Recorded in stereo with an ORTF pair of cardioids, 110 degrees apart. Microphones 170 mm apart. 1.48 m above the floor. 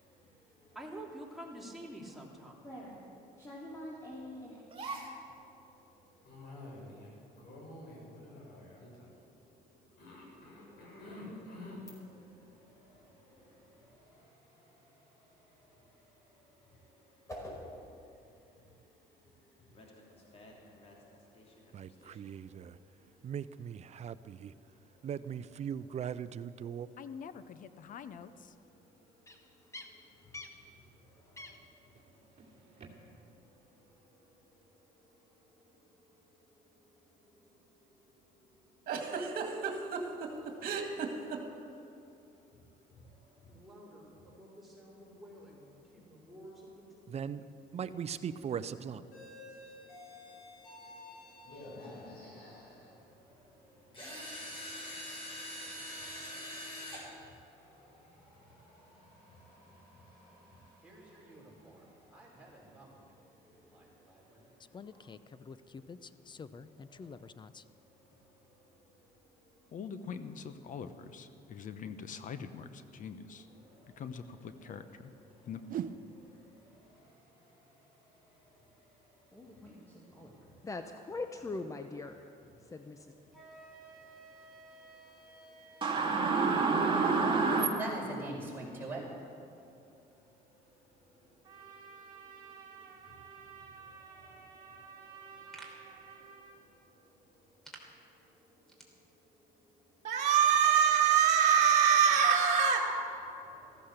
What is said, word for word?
I hope you'll come to see me sometime. Clara, Shaggy-Man è in it. Madre mía, cómo me duele la garganta. Residence bed and residence station. My creator, make me happy. Let me feel gratitude to... I never could hit the high notes. Then might we speak for a supply? Splendid cake covered with cupids, silver, and true lover's knots. Old acquaintance of Oliver's, exhibiting decided marks of genius, becomes a public character in the... Old acquaintance of Oliver. That's quite true, my dear, said Missus That has a name swing to it.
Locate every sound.
0.8 s a woman speaking: straight ahead, 2.5 m
2.6 s a woman speaking: 20° left, 3 m
4.7 s a gasp: 35° right, 3.5 m
6.2 s a cough: 70° left, 7.5 m
11.9 s a ringtone: 20° left, 5.5 m
17.3 s a whoosh: 20° left, 5 m
19.7 s a man speaking: 35° left, 3 m
21.7 s a man speaking: 40° right, 0.5 m
27.0 s a woman speaking: 50° left, 0.8 m
29.3 s a bird: 15° left, 1.2 m
31.9 s a drawer: 40° right, 2.5 m
38.9 s a giggle: 60° right, 2 m
43.5 s a woman speaking: straight ahead, 6 m
47.1 s a man speaking: 40° right, 0.7 m
49.1 s a doorbell: 65° left, 7.5 m
53.9 s a drill: 30° left, 7 m
60.8 s a man speaking: 5° right, 5.5 m
64.6 s a man speaking: 30° left, 0.6 m
69.7 s a man speaking: 50° left, 0.9 m
75.7 s a whoosh: 55° right, 0.6 m
79.3 s a man speaking: 10° left, 2.5 m
80.6 s a woman speaking: 20° left, 0.7 m
83.3 s a flute: straight ahead, 4 m
85.8 s a siren: 30° right, 2 m
87.8 s a woman speaking: 10° right, 5.5 m
91.4 s a trumpet: 25° right, 5.5 m
95.5 s a pop: 5° left, 3 m
100.0 s a shout: 45° right, 2 m